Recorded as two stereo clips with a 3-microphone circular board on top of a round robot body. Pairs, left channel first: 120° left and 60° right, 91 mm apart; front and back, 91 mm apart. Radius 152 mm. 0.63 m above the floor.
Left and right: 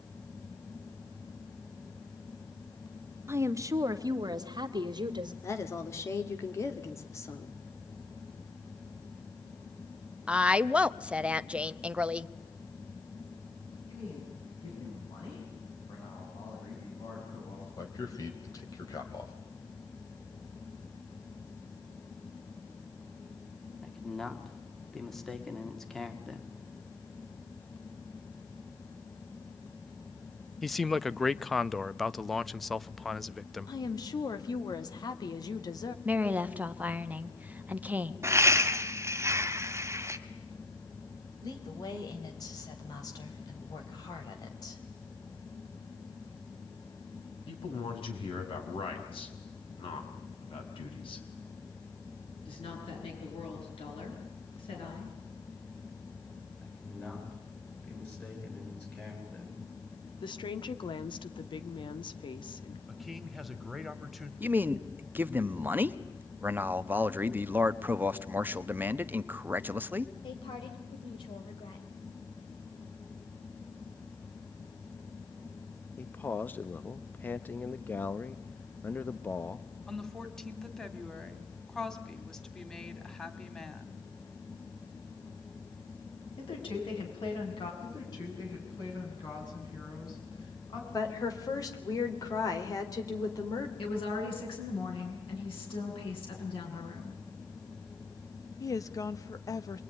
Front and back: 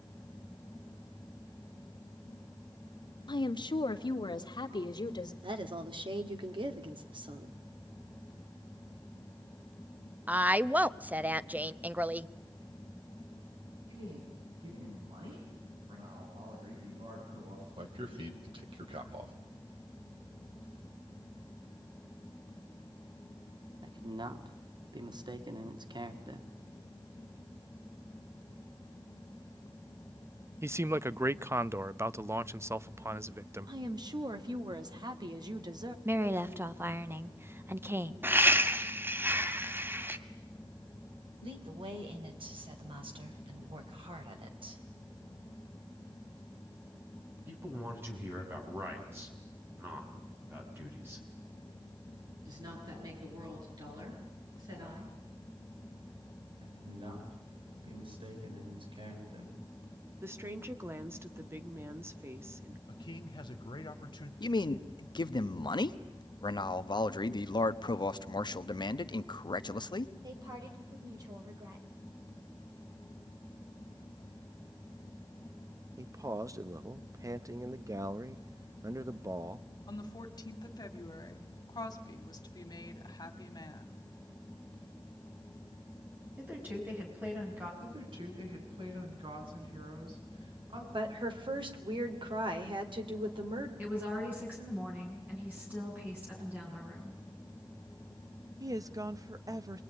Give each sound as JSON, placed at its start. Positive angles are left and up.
{"t": 3.3, "sound": "a woman speaking", "azimuth_deg": -5, "distance_m": 1.3}
{"t": 5.4, "sound": "a woman speaking", "azimuth_deg": 175, "distance_m": 2.0}
{"t": 10.3, "sound": "a woman speaking", "azimuth_deg": -125, "distance_m": 0.9}
{"t": 13.8, "sound": "a man speaking", "azimuth_deg": 155, "distance_m": 8.0}
{"t": 17.8, "sound": "a man speaking", "azimuth_deg": 165, "distance_m": 3.5}
{"t": 23.8, "sound": "a man speaking", "azimuth_deg": -155, "distance_m": 1.8}
{"t": 30.6, "sound": "a man speaking", "azimuth_deg": -155, "distance_m": 0.7}
{"t": 33.7, "sound": "a woman speaking", "azimuth_deg": 150, "distance_m": 1.9}
{"t": 36.0, "sound": "a woman speaking", "azimuth_deg": -125, "distance_m": 1.5}
{"t": 38.2, "sound": "laughter", "azimuth_deg": -115, "distance_m": 2.0}
{"t": 41.4, "sound": "a woman speaking", "azimuth_deg": 165, "distance_m": 3.5}
{"t": 47.5, "sound": "a man speaking", "azimuth_deg": 115, "distance_m": 5.0}
{"t": 52.5, "sound": "a woman speaking", "azimuth_deg": 135, "distance_m": 9.0}
{"t": 56.6, "sound": "a man speaking", "azimuth_deg": -170, "distance_m": 10.0}
{"t": 60.2, "sound": "a woman speaking", "azimuth_deg": 120, "distance_m": 1.5}
{"t": 62.9, "sound": "a man speaking", "azimuth_deg": 30, "distance_m": 2.0}
{"t": 64.4, "sound": "a man speaking", "azimuth_deg": 5, "distance_m": 1.2}
{"t": 70.2, "sound": "a woman speaking", "azimuth_deg": 135, "distance_m": 4.5}
{"t": 76.0, "sound": "a man speaking", "azimuth_deg": 175, "distance_m": 0.8}
{"t": 79.9, "sound": "a woman speaking", "azimuth_deg": 35, "distance_m": 2.5}
{"t": 86.4, "sound": "a woman speaking", "azimuth_deg": 110, "distance_m": 6.5}
{"t": 87.8, "sound": "a woman speaking", "azimuth_deg": 160, "distance_m": 8.5}
{"t": 90.9, "sound": "a woman speaking", "azimuth_deg": 165, "distance_m": 3.0}
{"t": 93.8, "sound": "a woman speaking", "azimuth_deg": 110, "distance_m": 8.5}
{"t": 98.6, "sound": "a woman speaking", "azimuth_deg": 150, "distance_m": 1.1}